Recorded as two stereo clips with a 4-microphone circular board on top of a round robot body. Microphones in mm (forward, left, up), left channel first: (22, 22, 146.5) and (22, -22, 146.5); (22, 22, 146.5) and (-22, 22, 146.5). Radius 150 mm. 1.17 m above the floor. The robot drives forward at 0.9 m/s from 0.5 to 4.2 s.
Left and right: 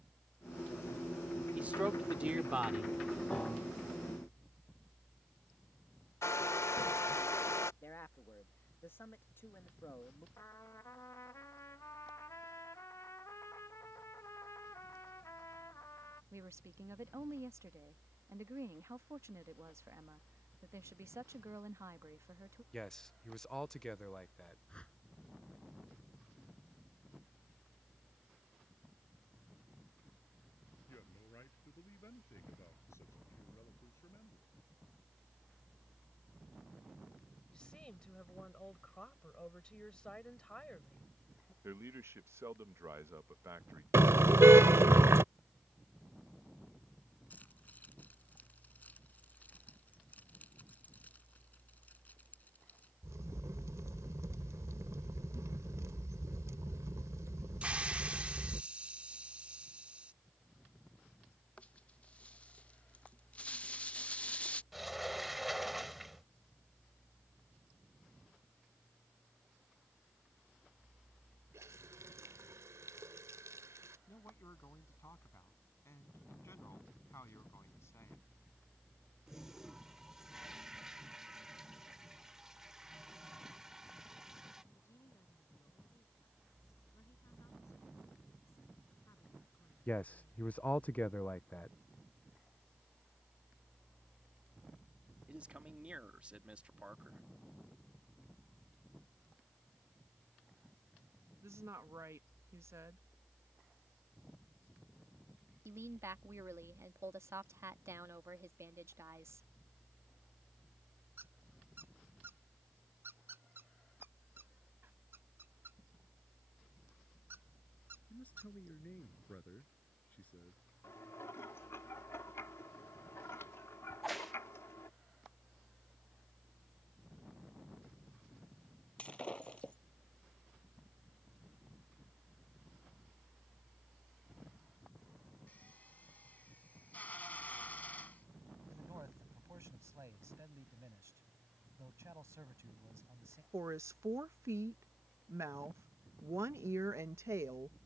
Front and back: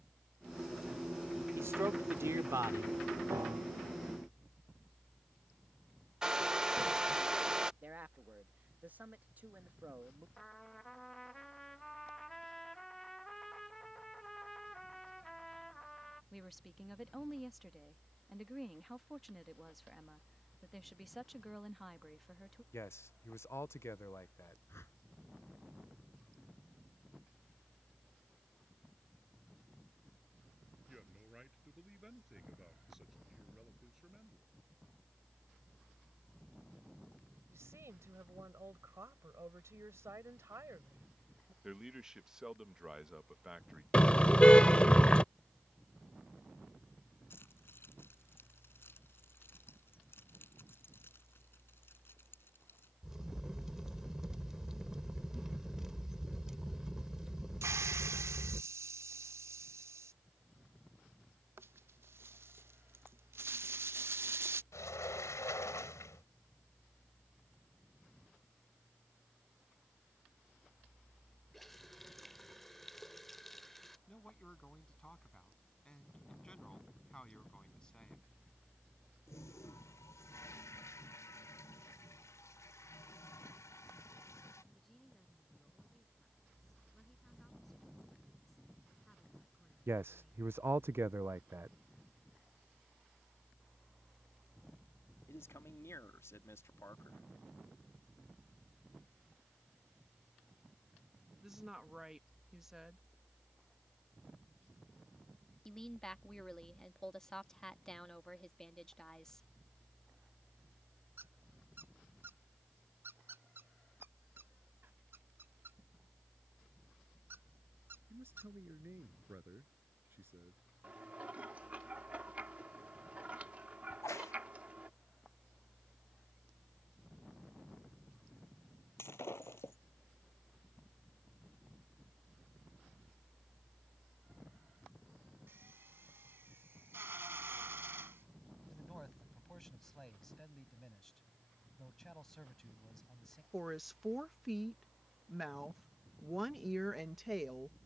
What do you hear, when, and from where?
1.6 s a man speaking: 150° right; by 2.9 s 155° right
3.3 s a piano: 155° left; by 4.0 s 160° left
6.2 s a hair dryer: 105° left
7.8 s a man speaking: 130° left
10.4 s a trumpet: 85° left
16.3 s a woman speaking: 90° right
22.7 s a man speaking: 10° left
24.7 s a whoosh: 25° left
30.9 s a man speaking: 100° left
37.5 s a woman speaking: 160° left
41.6 s a man speaking: 100° right
43.9 s a car horn: 70° right
47.3 s keys jangling: 35° left
53.0 s a crack: 100° right
57.6 s a hiss: 155° right
61.6 s a rattle: 150° left
64.7 s a sliding door: 5° right
71.5 s a running tap: 85° right
74.1 s a man speaking: 75° left
79.3 s a toilet flushing: 10° right
84.7 s a woman speaking: 85° left
89.9 s a man speaking: 145° left
95.3 s a man speaking: 25° right
101.4 s a woman speaking: 95° right
105.7 s a woman speaking: 80° right
111.2 s a squeak: 135° right
118.1 s a man speaking: 145° left
120.8 s dishes clattering: 120° left
123.9 s a crack: straight ahead
129.0 s breaking glass: 25° left
135.5 s a drill: 145° left
138.7 s a man speaking: 80° right
143.5 s a woman speaking: 90° right